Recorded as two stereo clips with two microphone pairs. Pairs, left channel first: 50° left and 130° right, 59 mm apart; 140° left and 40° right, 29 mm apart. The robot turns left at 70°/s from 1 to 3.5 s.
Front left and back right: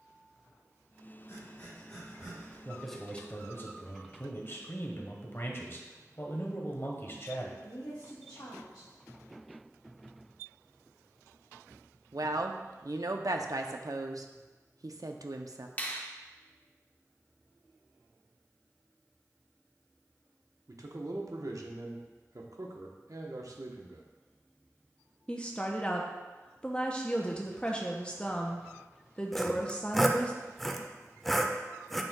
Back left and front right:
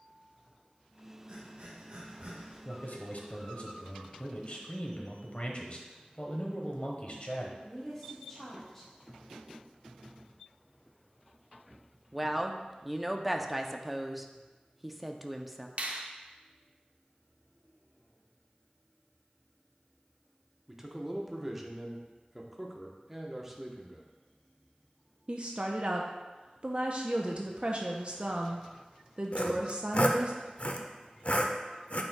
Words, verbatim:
Ruckus voiced birds of their own plumage screamed among the branches, while innumerable monkeys chattered. Who is to chat? Well, you know best, I suppose, he said to himself. We took a little provision and a cooker and our sleeping bag. He started up. The latch yielded to the pressure of his thumb. The door silently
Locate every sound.
1.3 s breathing: 15° left, 3 m; by 2.5 s 70° right, 3 m
2.6 s a man speaking: 155° left, 1.2 m; by 7.5 s 95° left, 1.2 m
7.6 s a woman speaking: 60° left, 0.9 m
12.1 s a woman speaking: 125° right, 0.6 m
15.8 s a finger snap: 10° right, 0.7 m
20.7 s a man speaking: 120° right, 0.9 m
25.3 s a woman speaking: 15° right, 0.6 m
29.3 s sawing: 140° left, 0.5 m